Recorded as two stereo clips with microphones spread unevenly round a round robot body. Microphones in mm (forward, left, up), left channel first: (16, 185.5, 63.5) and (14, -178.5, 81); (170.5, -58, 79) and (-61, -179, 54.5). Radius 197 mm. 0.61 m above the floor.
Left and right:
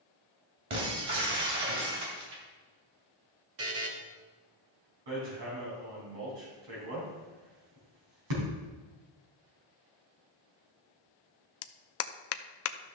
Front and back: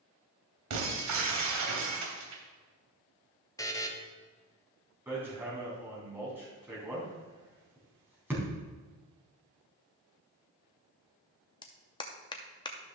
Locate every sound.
0.7 s breaking glass: 150° right, 2.5 m
3.6 s a buzzer: 50° right, 1.4 m
5.1 s hammering: 70° right, 4 m
11.6 s a clap: 100° left, 0.6 m